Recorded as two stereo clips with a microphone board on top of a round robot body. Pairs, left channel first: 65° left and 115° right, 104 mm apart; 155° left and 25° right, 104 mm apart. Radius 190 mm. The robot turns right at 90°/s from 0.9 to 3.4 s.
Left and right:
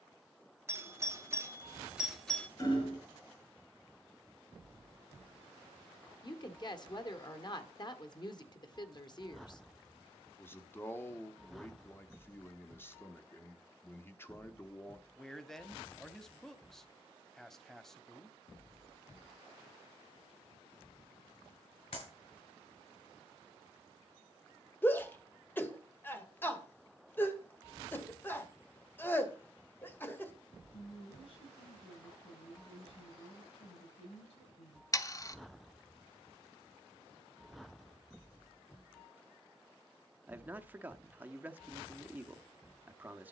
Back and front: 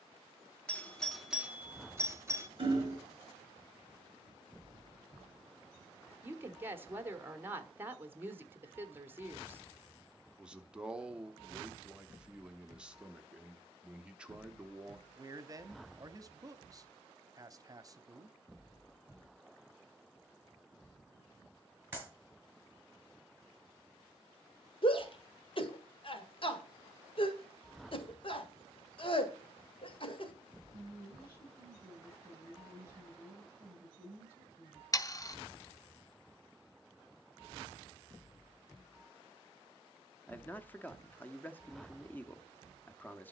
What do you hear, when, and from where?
0.7 s a doorbell: 140° right, 1.5 m; by 2.5 s 5° left, 1.5 m
2.6 s hammering: 10° left, 4.5 m; by 3.0 s 45° left, 4.5 m
6.2 s a woman speaking: 40° left, 1.5 m
10.4 s a man speaking: 45° left, 1.2 m
15.2 s a man speaking: 15° right, 1.2 m
21.9 s a clap: 45° left, 6 m
24.8 s a shout: 135° left, 2 m
30.7 s a woman speaking: 45° left, 6.5 m
34.9 s sawing: 115° left, 1.0 m
40.3 s a man speaking: 160° right, 1.2 m